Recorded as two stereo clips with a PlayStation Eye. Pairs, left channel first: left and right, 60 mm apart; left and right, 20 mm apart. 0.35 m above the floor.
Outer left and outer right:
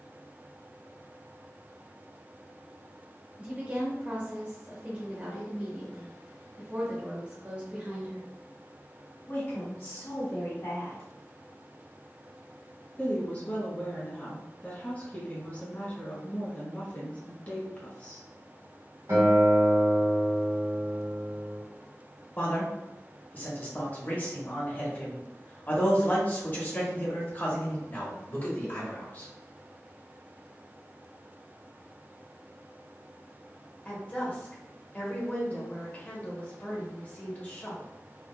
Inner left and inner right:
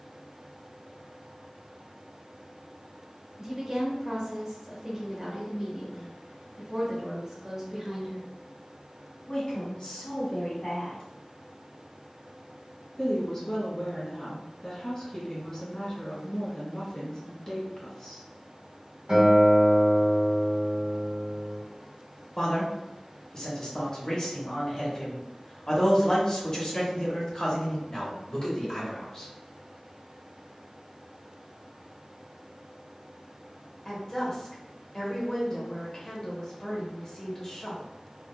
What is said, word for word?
And he began the process of thinking about it immediately, before the door was closed behind her. Wickham was so very bad. Billy was well aware now that housekeeping was a matter of more than muffins and tablecloths. Father, he sent his thoughts racing on ahead of him. Are those lights which are striking the earth causing any... Now, look at the eyebrows. At dusk, every window where a candle was burning was seen to show,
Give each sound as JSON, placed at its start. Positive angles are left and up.
{"t": 3.4, "sound": "a woman speaking", "side_deg": -25, "distance_m": 0.9}
{"t": 9.3, "sound": "a woman speaking", "side_deg": 50, "distance_m": 1.8}
{"t": 13.0, "sound": "a woman speaking", "side_deg": 25, "distance_m": 1.4}
{"t": 19.1, "sound": "a guitar", "side_deg": -55, "distance_m": 1.7}
{"t": 22.4, "sound": "a man speaking", "side_deg": 35, "distance_m": 1.0}
{"t": 27.9, "sound": "a man speaking", "side_deg": 35, "distance_m": 1.4}
{"t": 33.9, "sound": "a woman speaking", "side_deg": 30, "distance_m": 1.0}